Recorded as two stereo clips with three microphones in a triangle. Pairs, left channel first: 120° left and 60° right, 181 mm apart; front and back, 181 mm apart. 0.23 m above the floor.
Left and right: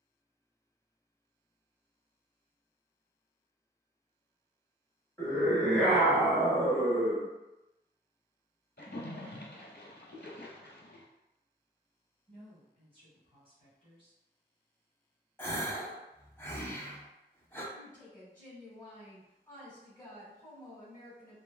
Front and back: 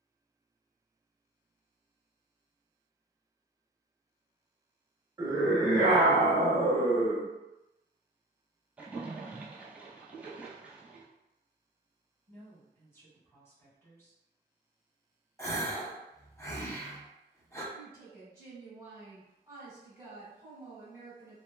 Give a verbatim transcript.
answered the prospectors. You take a genuine, honest-to-God, Homo American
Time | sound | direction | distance
5.2 | a scream | 150° left | 1.1 m
8.8 | a splash | 100° left | 0.7 m
12.3 | a woman speaking | 60° right | 1.5 m
15.4 | a gasp | 55° left | 0.7 m
17.7 | a woman speaking | straight behind | 1.6 m